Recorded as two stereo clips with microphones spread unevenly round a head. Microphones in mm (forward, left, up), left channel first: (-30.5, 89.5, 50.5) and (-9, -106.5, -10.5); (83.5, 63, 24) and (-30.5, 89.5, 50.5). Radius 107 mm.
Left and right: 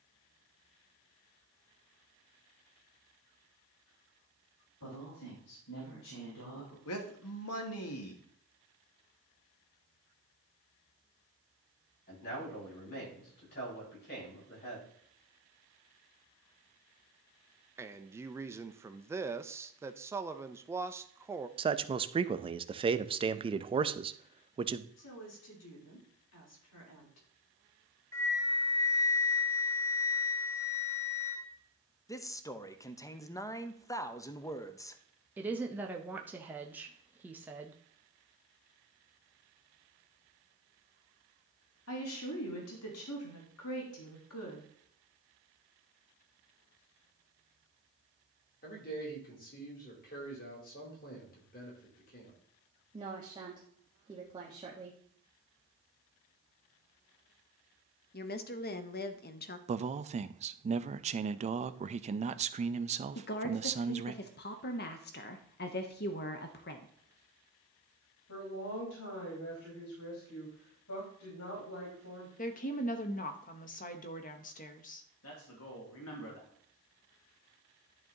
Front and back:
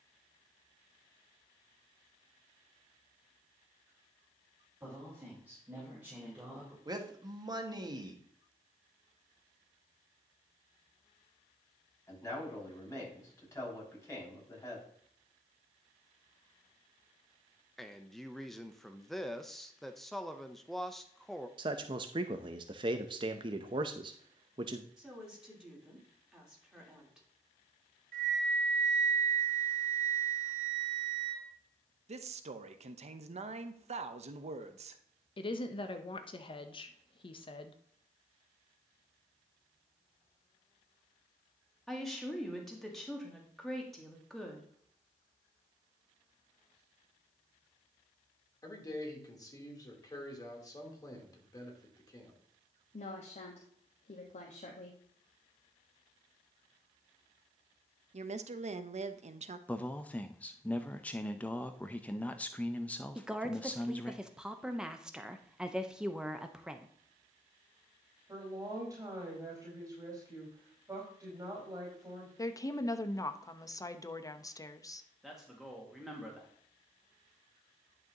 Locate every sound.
4.8 s a man speaking: 95° left, 5 m; by 6.8 s 90° left, 3.5 m
6.8 s a man speaking: 105° left, 1.6 m
12.1 s a man speaking: 50° left, 6 m
17.8 s a man speaking: 75° right, 0.6 m
21.6 s a man speaking: 135° right, 0.6 m
25.0 s a woman speaking: 80° left, 3.5 m
28.1 s a flute: 170° left, 1.2 m
32.1 s a man speaking: 175° right, 0.8 m
35.4 s a woman speaking: 15° right, 0.7 m
41.9 s a woman speaking: 70° left, 1.7 m
48.6 s a man speaking: 45° left, 3 m
52.9 s a woman speaking: 20° right, 1.3 m
58.1 s a woman speaking: 145° left, 0.9 m
59.7 s a man speaking: 75° right, 0.5 m
63.1 s a woman speaking: 65° left, 0.8 m
68.3 s a woman speaking: 105° left, 4.5 m
72.4 s a woman speaking: 35° left, 1.0 m
75.2 s a man speaking: 75° left, 1.9 m